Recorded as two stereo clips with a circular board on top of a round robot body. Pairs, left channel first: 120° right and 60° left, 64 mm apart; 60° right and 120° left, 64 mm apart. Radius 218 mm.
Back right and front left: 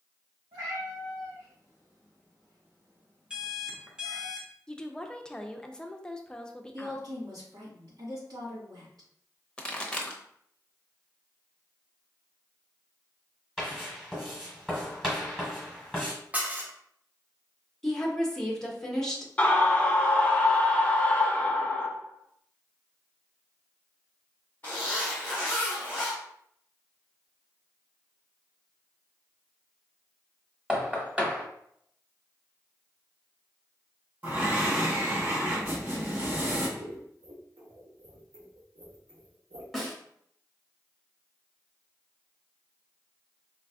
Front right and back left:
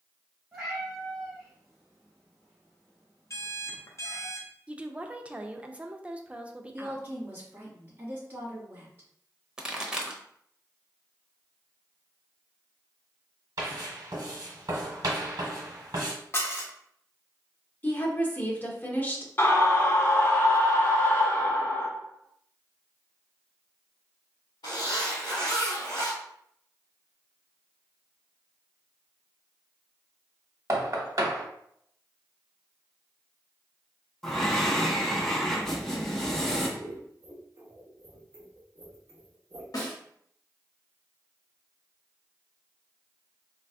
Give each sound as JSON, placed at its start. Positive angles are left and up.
{"t": 0.5, "sound": "a cat meowing", "azimuth_deg": 50, "distance_m": 0.5}
{"t": 3.3, "sound": "an alarm clock", "azimuth_deg": -15, "distance_m": 0.8}
{"t": 4.7, "sound": "a woman speaking", "azimuth_deg": 170, "distance_m": 0.7}
{"t": 6.7, "sound": "a woman speaking", "azimuth_deg": 65, "distance_m": 2.0}
{"t": 9.6, "sound": "a pop", "azimuth_deg": 180, "distance_m": 1.0}
{"t": 13.6, "sound": "writing", "azimuth_deg": 145, "distance_m": 1.0}
{"t": 16.3, "sound": "dishes clattering", "azimuth_deg": -10, "distance_m": 0.8}
{"t": 17.8, "sound": "a woman speaking", "azimuth_deg": -50, "distance_m": 1.1}
{"t": 19.4, "sound": "a scream", "azimuth_deg": -70, "distance_m": 0.9}
{"t": 24.6, "sound": "a zipper", "azimuth_deg": -55, "distance_m": 0.8}
{"t": 30.7, "sound": "knocking", "azimuth_deg": 130, "distance_m": 1.2}
{"t": 34.2, "sound": "breathing", "azimuth_deg": 15, "distance_m": 1.3}
{"t": 36.8, "sound": "scissors", "azimuth_deg": 65, "distance_m": 0.6}
{"t": 39.7, "sound": "a snare drum", "azimuth_deg": -30, "distance_m": 0.9}